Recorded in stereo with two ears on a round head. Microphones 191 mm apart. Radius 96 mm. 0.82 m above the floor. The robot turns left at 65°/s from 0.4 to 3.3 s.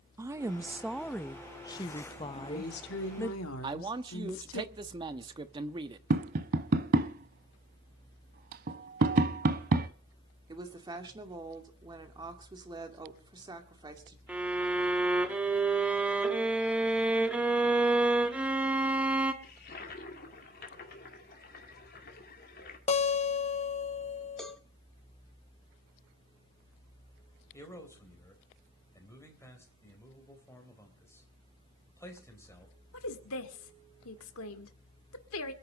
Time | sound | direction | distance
0.2 | a woman speaking | 15° right (ahead or behind) | 0.6 m
2.3 | a woman speaking | 150° left | 2.5 m
3.6 | a man speaking | 20° right (ahead or behind) | 1.0 m
6.1 | tapping | 45° right (ahead or behind) | 0.9 m
10.5 | a woman speaking | 20° right (ahead or behind) | 2.5 m
14.3 | a violin | 5° right (ahead or behind) | 1.3 m
19.4 | a toilet flushing | 45° left (ahead or behind) | 2.5 m
22.9 | a guitar | 30° left (ahead or behind) | 0.6 m
24.4 | a cowbell | centre (ahead or behind) | 1.2 m
27.5 | a man speaking | 15° left (ahead or behind) | 3.5 m
32.9 | a woman speaking | 75° left (ahead or behind) | 1.9 m